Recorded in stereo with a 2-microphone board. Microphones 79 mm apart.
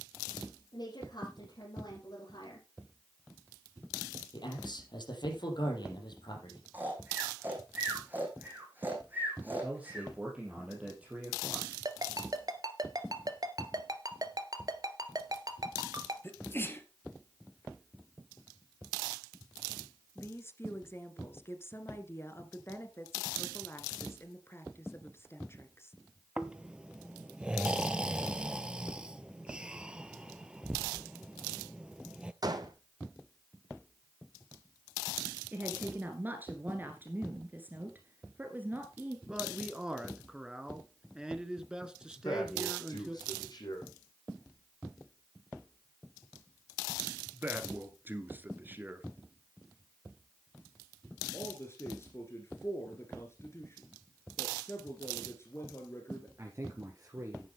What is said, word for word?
Major coughed and turned the lamp a little higher. He acts as the faithful guardian of his property. I fell asleep working on it at three o'clock. These few examples give some idea of the benefits of prophylaxis in the practice of obstetrics. It had taken up much of one afternoon, this note, for it was not easy. But we are at the corral, and it is best to stay that here until... That will do, said the sheriff. That will do, said the sheriff. All the states voted for the Constitution, but several delegates went on record. I think my three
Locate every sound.
0.7 s a woman speaking: 60° left (ahead or behind), 5.5 m
4.3 s a man speaking: 65° left (ahead or behind), 5 m
6.7 s snoring: 25° right (ahead or behind), 5.5 m
9.4 s a man speaking: 15° right (ahead or behind), 4 m
11.8 s a ringtone: 50° right (ahead or behind), 1.4 m
16.2 s a sneeze: 30° left (ahead or behind), 2 m
20.1 s a woman speaking: 30° left (ahead or behind), 1.6 m
26.4 s snoring: 10° right (ahead or behind), 0.7 m
32.4 s a gunshot: 55° right (ahead or behind), 1.7 m
35.5 s a woman speaking: 25° right (ahead or behind), 1.6 m
39.3 s a man speaking: 10° right (ahead or behind), 1.3 m
42.2 s a man speaking: 60° left (ahead or behind), 5.5 m
47.3 s a man speaking: 25° right (ahead or behind), 1.6 m
51.3 s a man speaking: 35° left (ahead or behind), 2 m
56.4 s a man speaking: 35° right (ahead or behind), 2.5 m